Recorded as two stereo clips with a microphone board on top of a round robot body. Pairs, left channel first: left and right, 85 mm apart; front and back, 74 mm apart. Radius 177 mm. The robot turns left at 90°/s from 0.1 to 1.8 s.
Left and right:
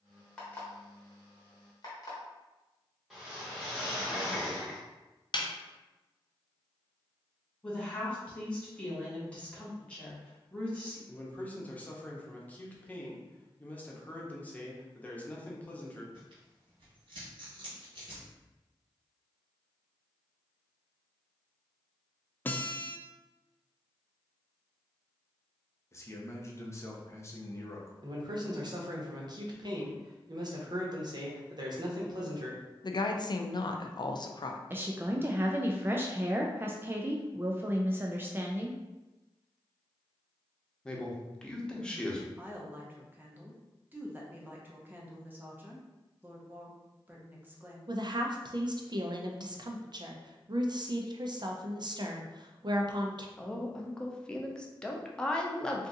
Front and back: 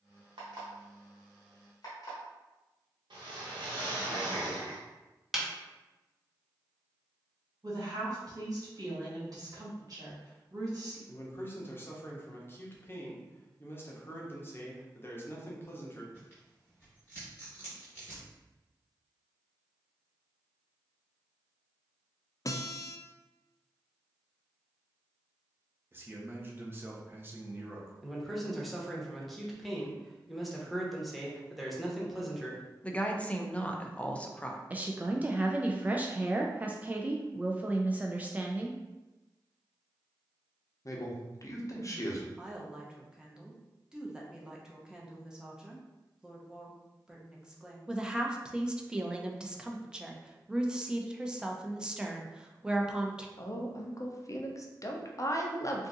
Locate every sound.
0.4 s an alarm clock: 170° left, 0.8 m; by 2.2 s 45° left, 0.8 m
3.1 s a whoosh: straight behind, 0.9 m
5.3 s a snare drum: 95° left, 0.7 m
7.6 s a woman speaking: 165° left, 1.8 m
11.1 s a man speaking: 30° left, 1.1 m
16.1 s tearing paper: 75° right, 0.8 m
22.4 s a guitar: 25° left, 0.5 m
25.9 s a man speaking: 130° left, 1.0 m
28.0 s a man speaking: 90° right, 1.1 m
32.8 s a woman speaking: 70° left, 0.6 m
34.7 s a woman speaking: 130° right, 0.5 m
40.9 s a man speaking: 10° left, 1.0 m
42.4 s a woman speaking: 115° right, 1.0 m
47.9 s a woman speaking: 105° right, 0.6 m
53.4 s a woman speaking: 10° left, 0.7 m